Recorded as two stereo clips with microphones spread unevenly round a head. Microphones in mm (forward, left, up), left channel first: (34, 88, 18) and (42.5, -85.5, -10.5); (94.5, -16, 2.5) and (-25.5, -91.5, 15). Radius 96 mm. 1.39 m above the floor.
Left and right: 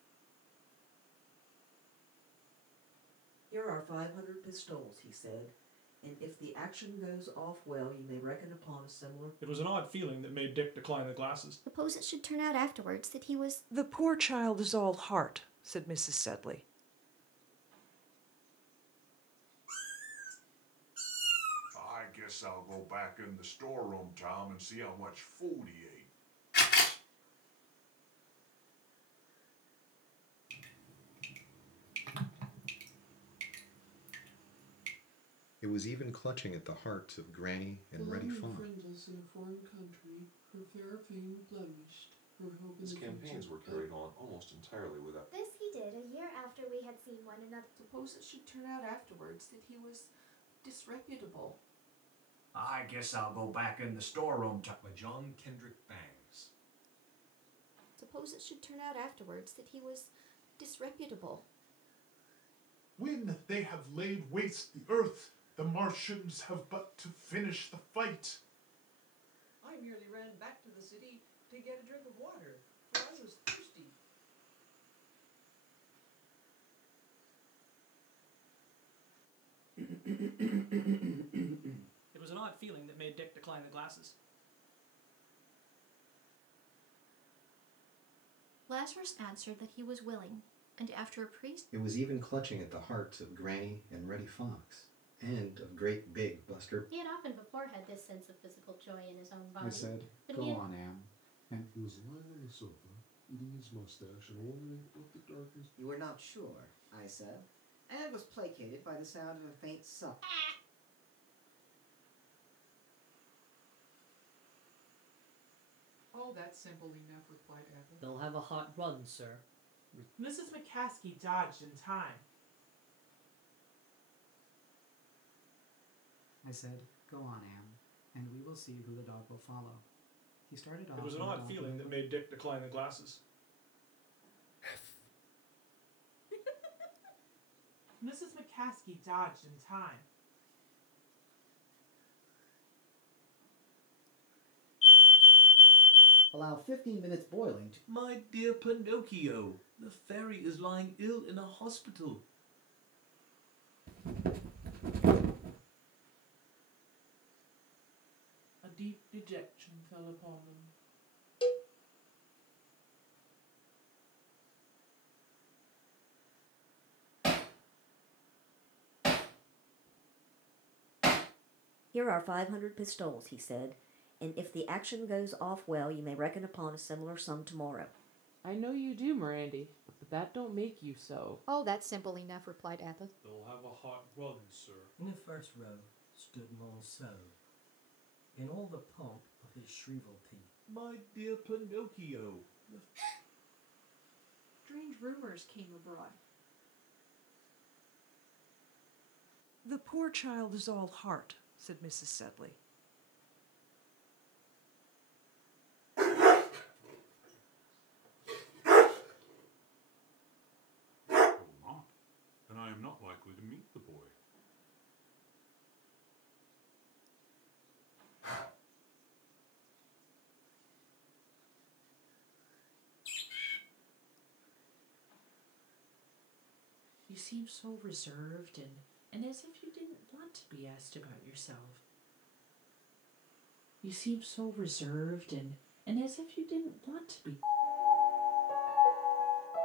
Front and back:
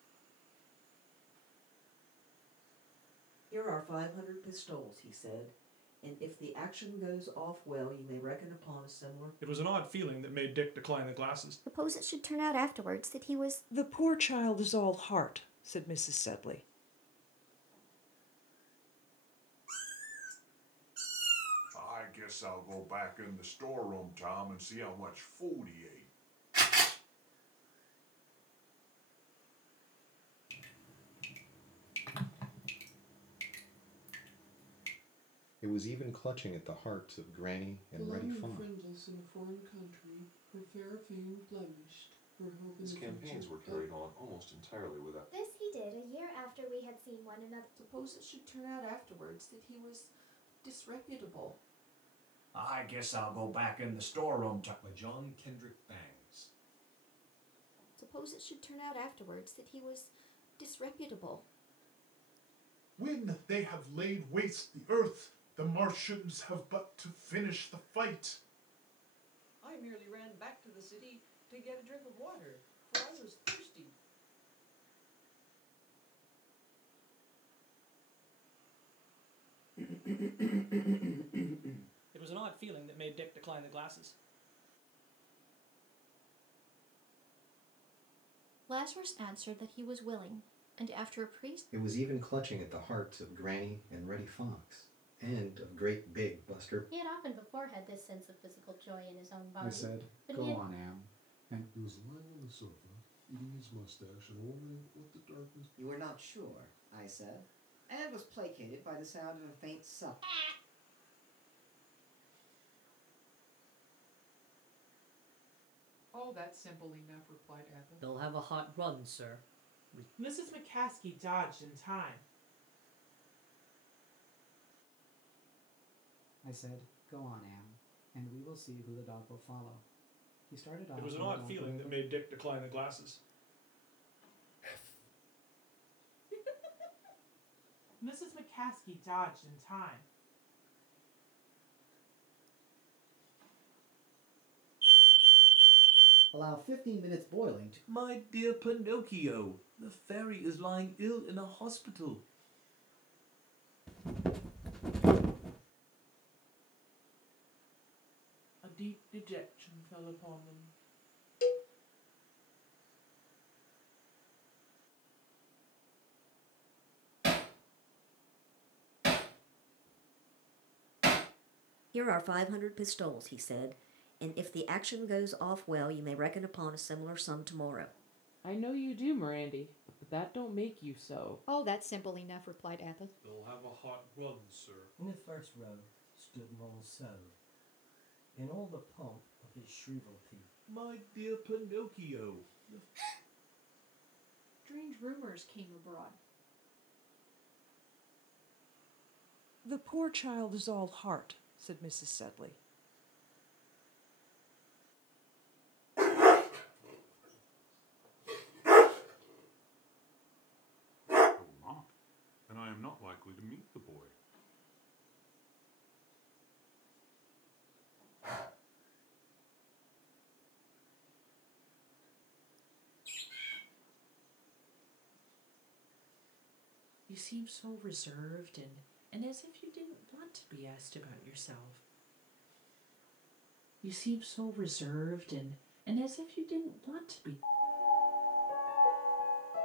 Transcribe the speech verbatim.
"Here are five hundred pistoles," he said, "and if the action goes off well, you may reckon upon a similar..." It was an odd feeling that made Dick decline the glasses. Suppose it should turn out afterwards that he was... "The poor child is all heart," said Missus Sedley. "I guess I'll go back in the storeroom, Tom, and see how much food he ate." It was even clutching at the hearts of Granny and Reddy Fox. Friendless in a foreign country, her fair fame blemished, her hope in His the campaigns future. were carried on almost entirely without... This he did a year after we had seen one another. Suppose it should turn out afterwards that he was disreputable. "I guess I'll go back in the storeroom to..." By John Kendrick Bangs. Suppose it should turn out afterwards that he was disreputable. "When they have laid waste the earth, the Martians have but to finish the fight." "I merely ran back to the city to get a drink of water, for I was thirsty." It was an odd feeling that made Dick decline the glasses. Lazarus answered that he was willing, and after a priest... It was even clutching at the hearts of Granny and Reddy Fox, and of great big Buster. He had often before had this sense of physical joy in his own body. I said, but "Go had... on, Am." And he was lying on the sofa, eating his mustache and wondering what the darkness... "You were not sure," I said, and was placated by the sound of a faint suck. "Oh, that's simple enough," replied Ethel. "They'll have a hot run, sir." Missus McCaskey dodged in time. I said, "Go on, Am, and we will see who the dog will follow." He started off... It was an odd feeling that made Dick decline the glasses. Missus McCaskey dodged in time. "Allow fifteen minutes boiling to..." "My dear Pinocchio, the fairy is lying ill in a hospital." A deep dejection fell upon them. "Here are five hundred pistoles," he said, "and if the action goes off well, you may reckon upon a similar sum tomorrow." "I know you do, Mirandy, but that don't make you so." "Oh, that's simple enough," replied Athos. "They'll have a hot run, sir." In the first row stood Monceau, in all the pomp of his shrievalty. "My dear Pinocchio." Strange rumors came abroad. "The poor child is all heart," said Missus Sedley. "And I am not likely to meet the boy." "You seem so reserved and, and as if you didn't want to be asked about yourself. You seem so reserved and, and as if you didn't want to be..."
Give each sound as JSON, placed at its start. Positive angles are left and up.
{"t": 3.5, "sound": "a woman speaking", "azimuth_deg": -65, "distance_m": 2.5}
{"t": 9.4, "sound": "a man speaking", "azimuth_deg": -150, "distance_m": 0.9}
{"t": 11.7, "sound": "a woman speaking", "azimuth_deg": -75, "distance_m": 0.7}
{"t": 13.7, "sound": "a woman speaking", "azimuth_deg": -5, "distance_m": 0.5}
{"t": 19.7, "sound": "a cat meowing", "azimuth_deg": -155, "distance_m": 2.0}
{"t": 21.7, "sound": "a man speaking", "azimuth_deg": -75, "distance_m": 2.0}
{"t": 26.5, "sound": "a camera shutter", "azimuth_deg": 140, "distance_m": 1.1}
{"t": 30.5, "sound": "dripping", "azimuth_deg": -40, "distance_m": 2.0}
{"t": 35.6, "sound": "a man speaking", "azimuth_deg": 95, "distance_m": 0.6}
{"t": 38.0, "sound": "a woman speaking", "azimuth_deg": -125, "distance_m": 1.9}
{"t": 42.8, "sound": "a man speaking", "azimuth_deg": -90, "distance_m": 2.5}
{"t": 45.3, "sound": "a woman speaking", "azimuth_deg": -95, "distance_m": 3.0}
{"t": 47.8, "sound": "a woman speaking", "azimuth_deg": -85, "distance_m": 3.0}
{"t": 52.5, "sound": "a man speaking", "azimuth_deg": -100, "distance_m": 2.5}
{"t": 54.8, "sound": "a man speaking", "azimuth_deg": -90, "distance_m": 3.5}
{"t": 58.0, "sound": "a woman speaking", "azimuth_deg": -25, "distance_m": 0.7}
{"t": 63.0, "sound": "a man speaking", "azimuth_deg": -175, "distance_m": 1.7}
{"t": 69.6, "sound": "a woman speaking", "azimuth_deg": -55, "distance_m": 2.5}
{"t": 72.9, "sound": "a clap", "azimuth_deg": -100, "distance_m": 3.0}
{"t": 79.8, "sound": "a cough", "azimuth_deg": -35, "distance_m": 2.0}
{"t": 82.1, "sound": "a man speaking", "azimuth_deg": -105, "distance_m": 1.0}
{"t": 88.7, "sound": "a woman speaking", "azimuth_deg": -95, "distance_m": 0.9}
{"t": 91.7, "sound": "a man speaking", "azimuth_deg": -120, "distance_m": 1.7}
{"t": 96.9, "sound": "a woman speaking", "azimuth_deg": -85, "distance_m": 1.8}
{"t": 99.6, "sound": "a man speaking", "azimuth_deg": 155, "distance_m": 0.6}
{"t": 101.7, "sound": "a man speaking", "azimuth_deg": 180, "distance_m": 2.0}
{"t": 105.8, "sound": "a man speaking", "azimuth_deg": -110, "distance_m": 1.9}
{"t": 110.2, "sound": "breathing", "azimuth_deg": -105, "distance_m": 1.1}
{"t": 116.1, "sound": "a woman speaking", "azimuth_deg": -65, "distance_m": 2.5}
{"t": 118.0, "sound": "a man speaking", "azimuth_deg": -145, "distance_m": 0.6}
{"t": 120.2, "sound": "a woman speaking", "azimuth_deg": -115, "distance_m": 1.4}
{"t": 126.4, "sound": "a man speaking", "azimuth_deg": 95, "distance_m": 1.0}
{"t": 131.0, "sound": "a man speaking", "azimuth_deg": -120, "distance_m": 1.9}
{"t": 134.6, "sound": "whispering", "azimuth_deg": 65, "distance_m": 0.5}
{"t": 136.3, "sound": "a giggle", "azimuth_deg": 75, "distance_m": 0.6}
{"t": 138.0, "sound": "a woman speaking", "azimuth_deg": -35, "distance_m": 1.5}
{"t": 144.8, "sound": "a fire alarm", "azimuth_deg": 140, "distance_m": 1.2}
{"t": 146.3, "sound": "a man speaking", "azimuth_deg": -175, "distance_m": 0.8}
{"t": 147.9, "sound": "a man speaking", "azimuth_deg": -75, "distance_m": 1.0}
{"t": 153.9, "sound": "breathing", "azimuth_deg": -60, "distance_m": 0.9}
{"t": 158.6, "sound": "a woman speaking", "azimuth_deg": -45, "distance_m": 1.6}
{"t": 161.4, "sound": "a cowbell", "azimuth_deg": 25, "distance_m": 0.6}
{"t": 167.2, "sound": "hammering", "azimuth_deg": 180, "distance_m": 1.9}
{"t": 171.9, "sound": "a woman speaking", "azimuth_deg": -165, "distance_m": 0.5}
{"t": 178.4, "sound": "a woman speaking", "azimuth_deg": -20, "distance_m": 0.5}
{"t": 181.5, "sound": "a woman speaking", "azimuth_deg": -15, "distance_m": 0.5}
{"t": 183.2, "sound": "a man speaking", "azimuth_deg": -155, "distance_m": 2.0}
{"t": 185.0, "sound": "a man speaking", "azimuth_deg": 105, "distance_m": 1.4}
{"t": 190.7, "sound": "a man speaking", "azimuth_deg": -165, "distance_m": 0.7}
{"t": 192.9, "sound": "a gasp", "azimuth_deg": -140, "distance_m": 1.1}
{"t": 194.7, "sound": "a woman speaking", "azimuth_deg": -100, "distance_m": 2.0}
{"t": 199.7, "sound": "a woman speaking", "azimuth_deg": -95, "distance_m": 0.5}
{"t": 206.0, "sound": "a dog barking", "azimuth_deg": -80, "distance_m": 2.0}
{"t": 211.4, "sound": "a man speaking", "azimuth_deg": -45, "distance_m": 1.0}
{"t": 218.2, "sound": "breathing", "azimuth_deg": 130, "distance_m": 1.0}
{"t": 223.1, "sound": "a bird", "azimuth_deg": 105, "distance_m": 0.7}
{"t": 227.1, "sound": "a woman speaking", "azimuth_deg": -135, "distance_m": 1.0}
{"t": 233.8, "sound": "a woman speaking", "azimuth_deg": -160, "distance_m": 1.6}
{"t": 237.4, "sound": "a piano", "azimuth_deg": 10, "distance_m": 0.6}